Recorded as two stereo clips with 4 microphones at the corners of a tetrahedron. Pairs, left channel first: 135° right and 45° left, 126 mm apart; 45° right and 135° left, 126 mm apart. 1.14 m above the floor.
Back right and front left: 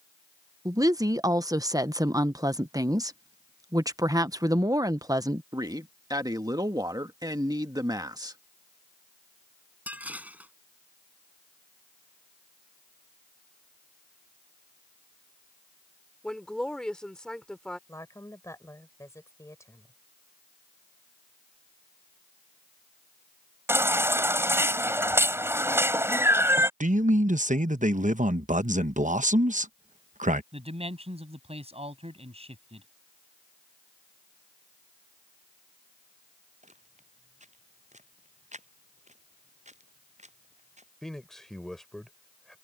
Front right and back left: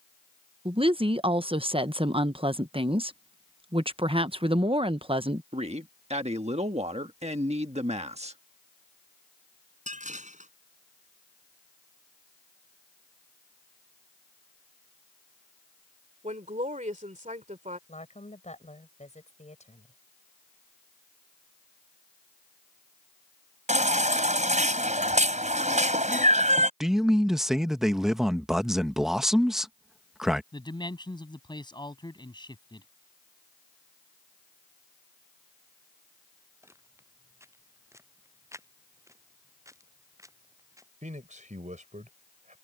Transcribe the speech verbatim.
Lizzie also said some unpleasant things, which perhaps were the more unpleasant. three. Add a little water and knead the mass. When glorious and sanctified, Larcom the butler visits the attorney. Do you mean to say that they live on buds and blossoms? Cried. The dimensions of the place altered and shifted. Phoenix, he whispered.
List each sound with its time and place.
0.7 s a woman speaking: 105° left
5.5 s a man speaking: 105° left
9.9 s dishes clattering: 125° left
16.2 s a woman speaking: 140° left
17.9 s a woman speaking: 70° right
23.7 s a baby crying: 115° left
26.8 s a man speaking: 50° left
30.5 s a man speaking: 10° left
36.6 s footsteps: 65° left; by 40.9 s 70° left
41.0 s a man speaking: 140° left